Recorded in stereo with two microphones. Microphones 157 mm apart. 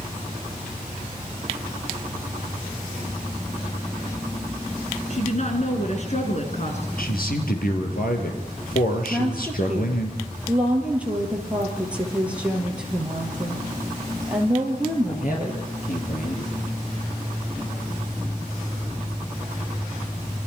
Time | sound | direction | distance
5.1 | a woman speaking | 50° left (ahead or behind) | 3 m
7.0 | a man speaking | 70° left (ahead or behind) | 4.5 m
9.1 | a woman speaking | 5° right (ahead or behind) | 5.5 m
15.1 | a man speaking | 60° left (ahead or behind) | 6 m